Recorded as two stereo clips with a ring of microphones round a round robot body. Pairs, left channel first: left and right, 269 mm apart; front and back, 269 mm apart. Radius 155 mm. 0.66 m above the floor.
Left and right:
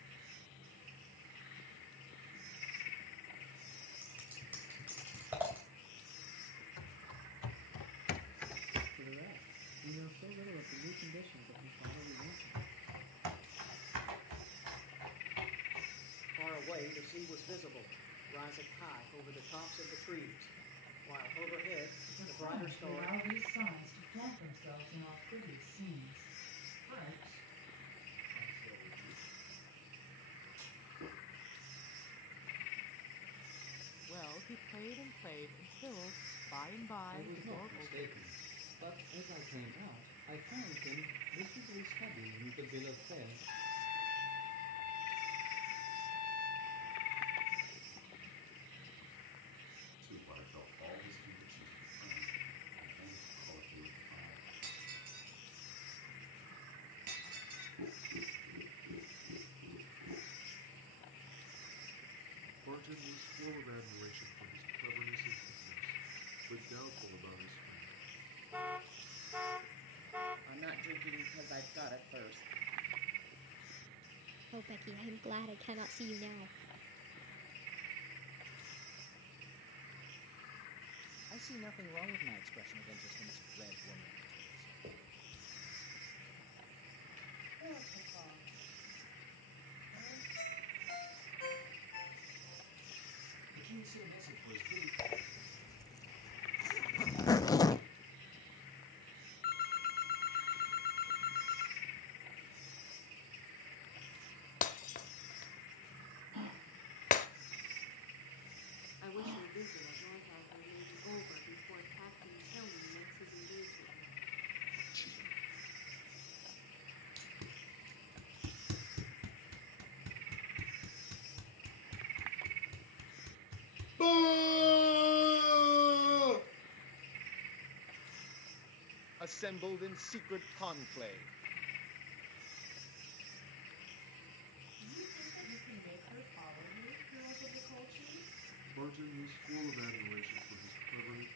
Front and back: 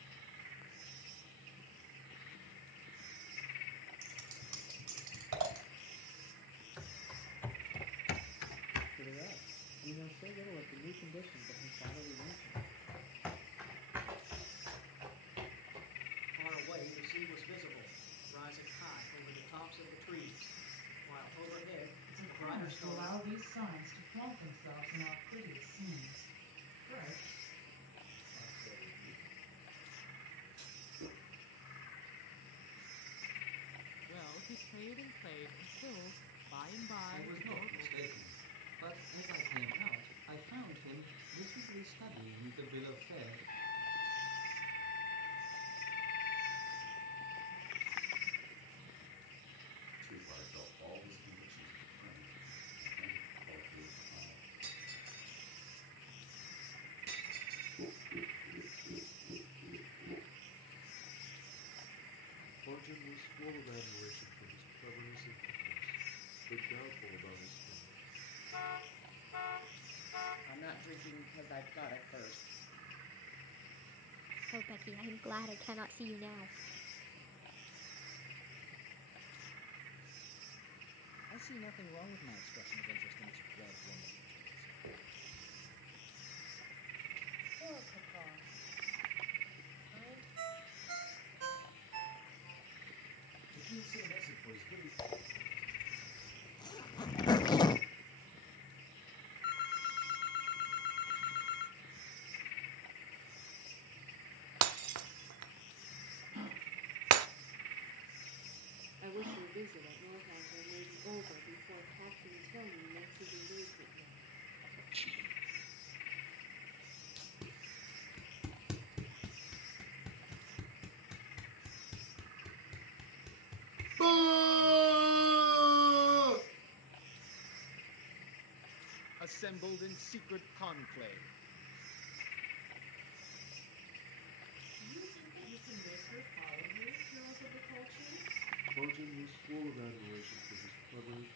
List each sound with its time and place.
4.0 s scissors: 175° right, 3.5 m
6.8 s running footsteps: 95° left, 2 m; by 8.9 s 30° right, 1.1 m
9.0 s a man speaking: 75° right, 1.4 m
11.8 s running footsteps: 60° right, 2 m; by 15.9 s 110° right, 4.5 m
16.4 s a man speaking: 10° left, 2.5 m
22.1 s a woman speaking: 145° right, 3.5 m
26.9 s a man speaking: 115° right, 6.5 m
30.6 s a clunk: 140° right, 4.5 m
34.1 s a woman speaking: 10° left, 0.7 m
37.1 s a man speaking: 150° right, 1.6 m
43.5 s a trumpet: 60° left, 1.2 m
50.0 s a man speaking: 130° right, 6 m
54.6 s breaking glass: 120° right, 4.5 m
57.8 s tapping: 105° right, 5 m
62.6 s a man speaking: 60° right, 1.4 m
68.5 s an alarm: 10° right, 1.5 m
70.5 s a woman speaking: 50° right, 1.8 m
74.5 s a woman speaking: 105° right, 0.5 m
81.3 s a man speaking: straight ahead, 0.7 m
84.8 s a finger snap: 155° right, 2.5 m
87.6 s a woman speaking: 95° left, 3 m
90.4 s a ringtone: 150° left, 1.4 m
93.5 s a man speaking: 75° right, 3.5 m
95.0 s a zipper: 40° left, 0.7 m
99.4 s a phone ringing: 40° left, 0.8 m
104.6 s breaking glass: 155° left, 0.6 m
106.3 s a gasp: 120° right, 6 m
109.0 s a woman speaking: 120° left, 1.9 m
114.9 s whispering: 150° left, 0.5 m
117.2 s tape being pulled: 90° right, 2 m
124.0 s a scream: 150° left, 1.6 m
129.2 s a man speaking: straight ahead, 0.7 m
134.8 s a woman speaking: 130° right, 5.5 m
138.7 s a man speaking: 115° right, 1.8 m